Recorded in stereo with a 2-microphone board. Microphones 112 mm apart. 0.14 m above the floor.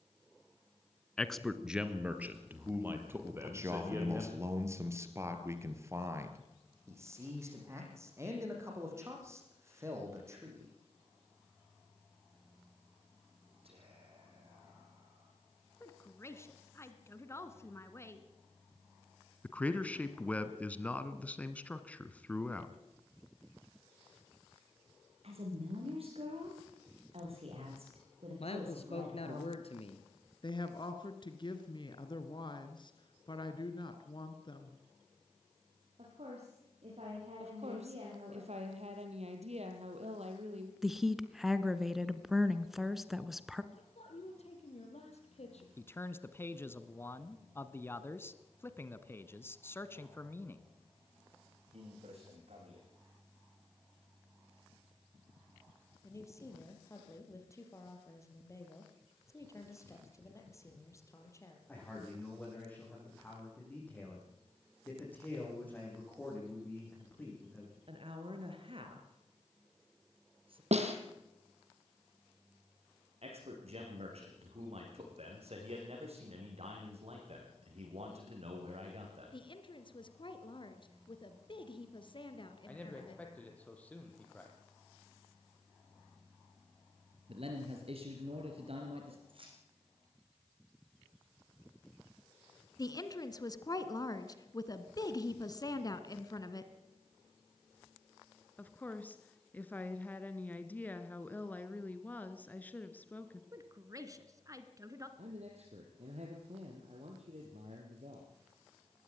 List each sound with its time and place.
1.2 s a man speaking: 10° left (ahead or behind), 1.2 m; by 4.2 s 25° right (ahead or behind), 4.5 m
3.2 s a man speaking: 25° right (ahead or behind), 2.5 m
6.9 s a man speaking: 25° right (ahead or behind), 6.5 m
13.6 s whispering: 60° right (ahead or behind), 8 m
15.8 s a woman speaking: 25° left (ahead or behind), 1.8 m
19.4 s a man speaking: 15° left (ahead or behind), 1.4 m
25.2 s a woman speaking: 60° right (ahead or behind), 9 m
28.4 s a man speaking: 60° left (ahead or behind), 2 m
30.4 s a woman speaking: 45° left (ahead or behind), 1.8 m
36.0 s a woman speaking: 65° right (ahead or behind), 5.5 m
37.4 s a woman speaking: 70° right (ahead or behind), 3.5 m
40.8 s a woman speaking: centre (ahead or behind), 1.3 m
43.7 s a woman speaking: 70° left (ahead or behind), 5 m
45.8 s a man speaking: 20° left (ahead or behind), 1.2 m
51.7 s a man speaking: 65° right (ahead or behind), 10 m
56.0 s a woman speaking: 25° left (ahead or behind), 4.5 m
61.7 s a man speaking: 15° left (ahead or behind), 7.5 m
67.9 s a woman speaking: 55° right (ahead or behind), 3 m
70.7 s a snare drum: 75° right (ahead or behind), 2.5 m
73.2 s a man speaking: 65° right (ahead or behind), 8 m
79.3 s a woman speaking: 50° left (ahead or behind), 2.5 m
82.7 s a man speaking: 15° left (ahead or behind), 4 m
87.3 s a man speaking: 60° right (ahead or behind), 3.5 m
89.3 s keys jangling: 50° right (ahead or behind), 6 m
92.8 s a woman speaking: 35° left (ahead or behind), 1.7 m
98.6 s a woman speaking: 15° left (ahead or behind), 1.5 m
103.5 s a woman speaking: 30° right (ahead or behind), 2 m
105.2 s a man speaking: 75° right (ahead or behind), 4 m